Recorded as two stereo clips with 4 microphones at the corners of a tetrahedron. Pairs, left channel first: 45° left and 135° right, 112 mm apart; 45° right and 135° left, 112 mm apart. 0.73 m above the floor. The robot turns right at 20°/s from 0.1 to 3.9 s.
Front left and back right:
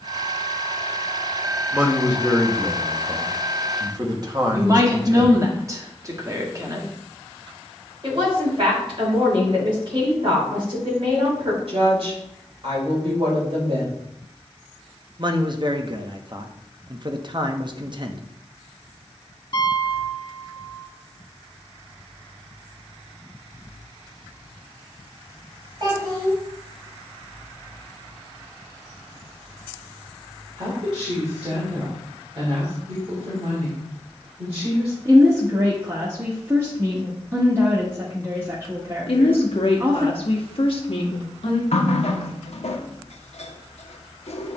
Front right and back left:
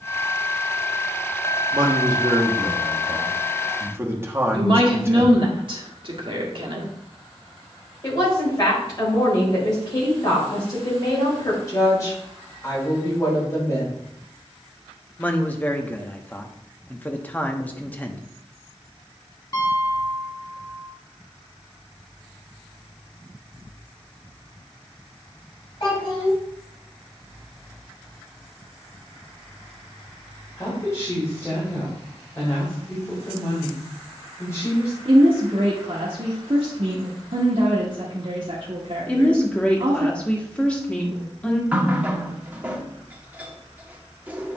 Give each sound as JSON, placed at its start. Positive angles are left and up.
{"t": 1.7, "sound": "a man speaking", "azimuth_deg": 150, "distance_m": 1.2}
{"t": 4.5, "sound": "a woman speaking", "azimuth_deg": 170, "distance_m": 1.6}
{"t": 8.0, "sound": "a woman speaking", "azimuth_deg": -95, "distance_m": 4.0}
{"t": 11.7, "sound": "a woman speaking", "azimuth_deg": -105, "distance_m": 3.5}
{"t": 15.2, "sound": "a man speaking", "azimuth_deg": -110, "distance_m": 0.8}
{"t": 19.5, "sound": "a piano", "azimuth_deg": 5, "distance_m": 1.7}
{"t": 25.8, "sound": "a child speaking", "azimuth_deg": -85, "distance_m": 4.0}
{"t": 30.6, "sound": "a woman speaking", "azimuth_deg": -105, "distance_m": 3.0}
{"t": 35.0, "sound": "a woman speaking", "azimuth_deg": 165, "distance_m": 1.2}
{"t": 39.1, "sound": "a woman speaking", "azimuth_deg": 30, "distance_m": 1.5}
{"t": 41.7, "sound": "a running tap", "azimuth_deg": 60, "distance_m": 0.8}